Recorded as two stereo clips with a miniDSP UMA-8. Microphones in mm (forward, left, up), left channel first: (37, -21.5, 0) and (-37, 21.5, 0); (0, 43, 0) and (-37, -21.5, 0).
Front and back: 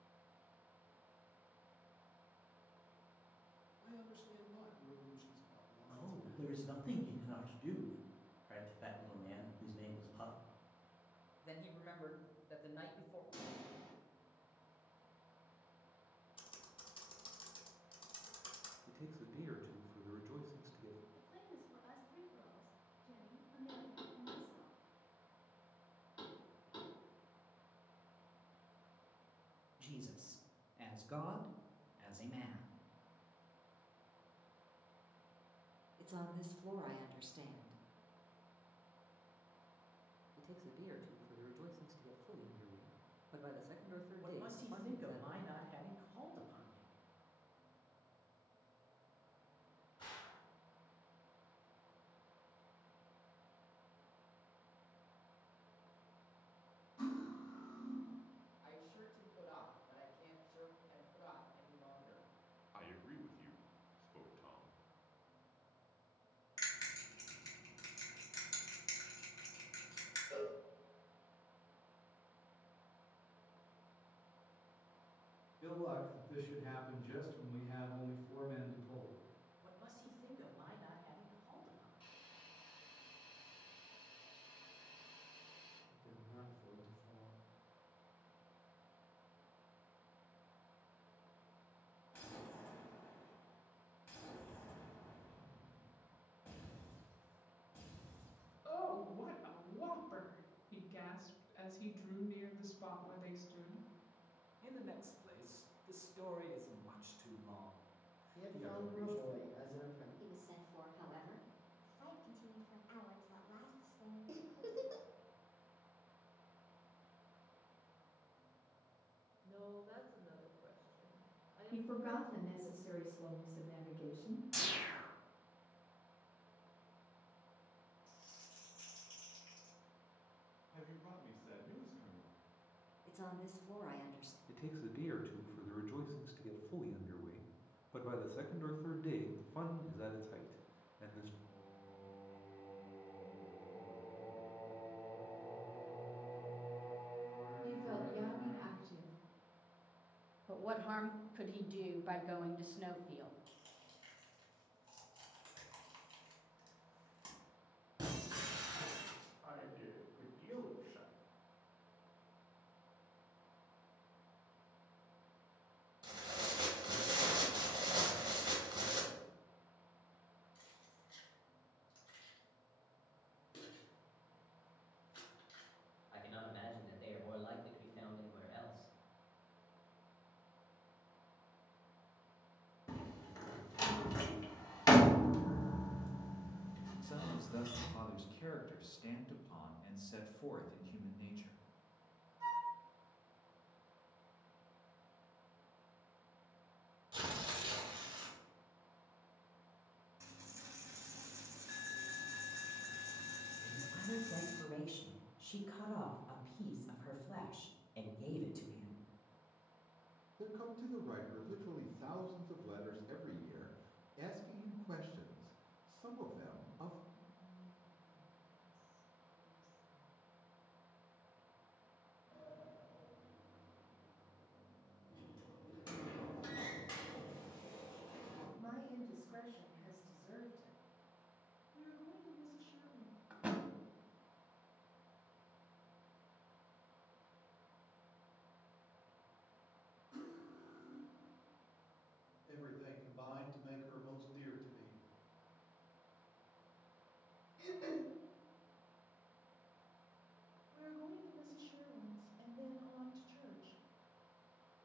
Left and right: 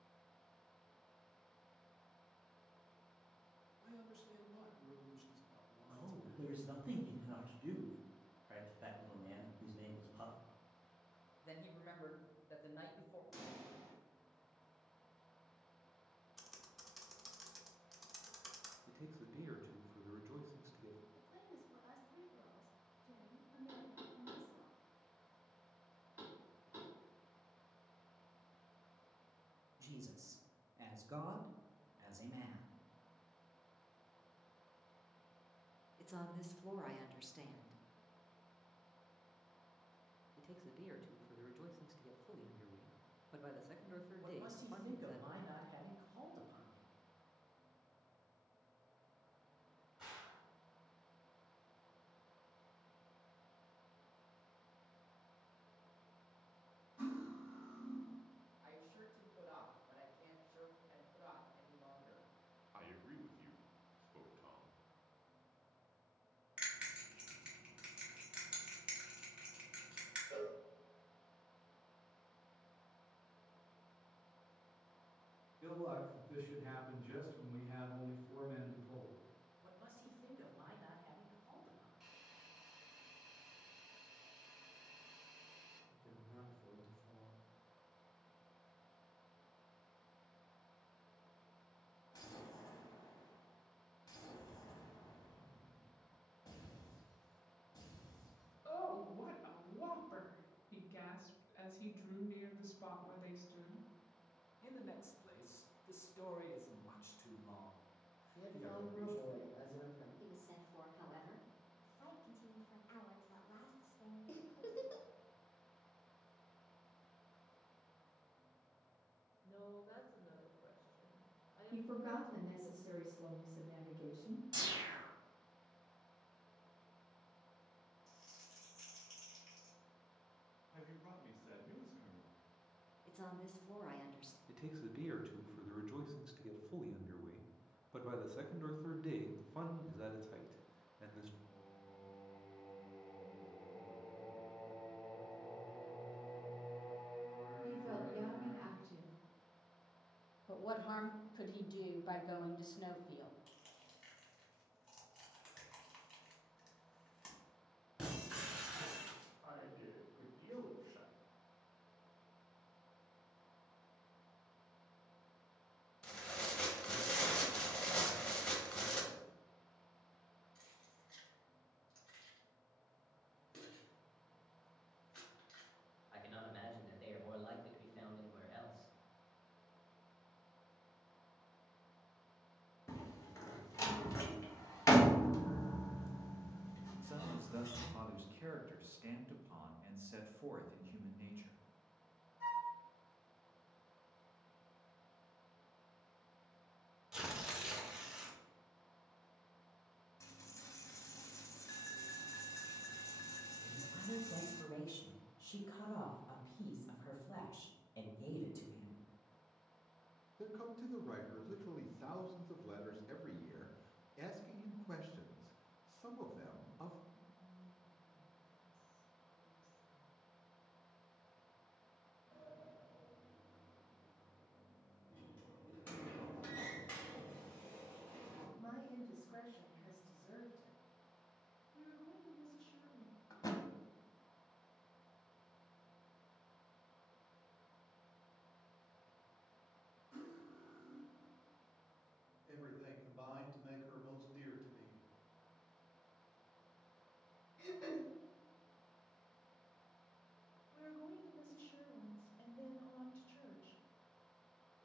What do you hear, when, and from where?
3.8 s a man speaking: 30° right, 1.9 m; by 6.7 s 170° left, 0.5 m
5.9 s a man speaking: 90° right, 0.6 m
11.4 s a man speaking: 20° left, 0.8 m
13.3 s a pop: 30° right, 1.7 m
16.4 s typing on a keyboard: 30° right, 0.6 m
18.9 s a man speaking: 165° right, 0.6 m
21.1 s a woman speaking: 100° right, 1.0 m
23.7 s knocking: 60° right, 1.5 m
29.8 s a man speaking: 140° right, 0.6 m
36.0 s a woman speaking: 150° left, 0.6 m
40.4 s a man speaking: 155° left, 0.5 m
44.2 s a man speaking: 150° right, 0.9 m
50.0 s a gunshot: 35° right, 1.9 m
57.0 s cutlery clinking: 50° right, 1.6 m
58.6 s a woman speaking: 55° right, 1.4 m
62.7 s a man speaking: 90° right, 0.5 m
66.6 s a bell: 50° right, 1.1 m
70.3 s a cowbell: 165° right, 1.3 m
75.6 s a man speaking: 55° right, 1.8 m
79.6 s a man speaking: straight behind, 1.3 m
82.0 s a hiss: 35° right, 0.9 m
85.9 s a man speaking: 25° right, 1.0 m
92.1 s an explosion: 35° left, 0.7 m
98.7 s a woman speaking: 10° left, 1.1 m
104.6 s a man speaking: 100° left, 0.7 m
108.3 s a man speaking: 10° left, 0.7 m
110.2 s a woman speaking: 170° right, 1.9 m
111.8 s a woman speaking: 10° left, 1.0 m
114.3 s a giggle: 115° left, 0.6 m
119.4 s a woman speaking: 100° left, 0.5 m
121.7 s a woman speaking: 95° right, 0.8 m
124.5 s a whoosh: 120° right, 1.3 m
128.1 s crumpling: 25° right, 1.5 m
130.7 s a man speaking: 35° right, 2 m
133.1 s a woman speaking: 10° right, 0.6 m
134.5 s a man speaking: 50° right, 0.6 m
141.4 s singing: straight ahead, 0.7 m
147.6 s a woman speaking: 170° right, 1.9 m
150.5 s a woman speaking: 75° left, 0.5 m
153.5 s crushing: 155° left, 1.4 m
158.0 s breaking glass: 160° left, 1.4 m
159.4 s a man speaking: 150° right, 1.5 m
166.0 s tearing paper: 140° left, 0.8 m
170.6 s keys jangling: 20° right, 1.9 m
176.1 s a man speaking: 30° right, 1.3 m
182.9 s a door slam: 15° left, 0.8 m
187.0 s a man speaking: 65° right, 0.7 m
192.4 s a flute: 175° right, 2.0 m
197.1 s tearing paper: 160° left, 0.8 m
200.2 s a dropped coin: 100° left, 0.6 m
203.6 s a woman speaking: 15° left, 0.8 m
210.4 s a man speaking: 150° left, 0.5 m
217.1 s whispering: 15° right, 1.5 m
222.3 s a sliding door: 5° right, 1.4 m
228.6 s a woman speaking: 10° left, 1.5 m
231.7 s a woman speaking: 20° right, 0.9 m
233.3 s a thud: 75° left, 0.6 m
240.1 s cutlery clinking: 175° right, 2 m
242.5 s a man speaking: 40° right, 1.6 m
247.6 s throat clearing: 20° right, 1.9 m
250.7 s a woman speaking: 130° left, 0.6 m